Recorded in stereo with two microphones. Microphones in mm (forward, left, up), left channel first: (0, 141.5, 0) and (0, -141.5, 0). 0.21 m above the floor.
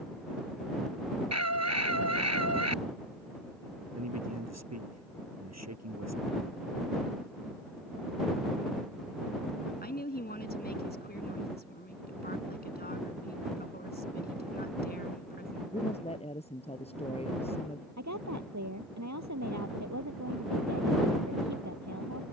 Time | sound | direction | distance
1.3 | a scream | 70° right (ahead or behind) | ?
4.0 | a man speaking | 70° right (ahead or behind) | ?
9.8 | a woman speaking | 35° left (ahead or behind) | ?
15.7 | a woman speaking | 20° left (ahead or behind) | ?
18.0 | a woman speaking | 80° right | ?